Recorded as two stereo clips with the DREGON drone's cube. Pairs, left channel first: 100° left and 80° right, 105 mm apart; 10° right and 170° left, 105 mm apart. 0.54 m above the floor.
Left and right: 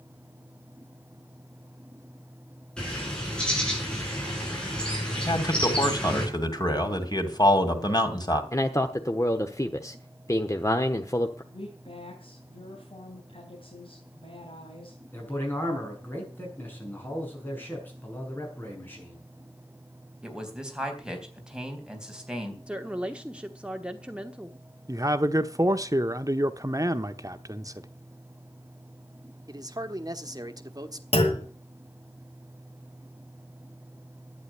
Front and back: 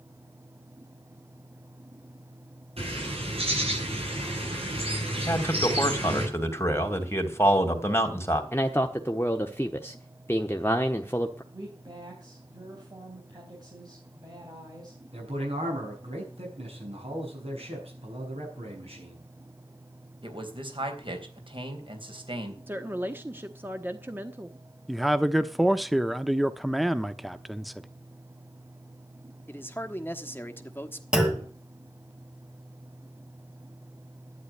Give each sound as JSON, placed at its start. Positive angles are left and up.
{"t": 2.8, "sound": "a bird", "azimuth_deg": 180, "distance_m": 7.5}
{"t": 5.3, "sound": "a man speaking", "azimuth_deg": 50, "distance_m": 2.5}
{"t": 8.5, "sound": "a man speaking", "azimuth_deg": 50, "distance_m": 1.0}
{"t": 11.5, "sound": "a woman speaking", "azimuth_deg": 125, "distance_m": 3.5}
{"t": 15.1, "sound": "a man speaking", "azimuth_deg": 170, "distance_m": 7.0}
{"t": 20.2, "sound": "a man speaking", "azimuth_deg": -160, "distance_m": 3.5}
{"t": 22.7, "sound": "a woman speaking", "azimuth_deg": -145, "distance_m": 1.1}
{"t": 24.9, "sound": "a man speaking", "azimuth_deg": -105, "distance_m": 0.8}
{"t": 29.5, "sound": "a man speaking", "azimuth_deg": -70, "distance_m": 1.2}
{"t": 31.1, "sound": "a clunk", "azimuth_deg": 85, "distance_m": 3.0}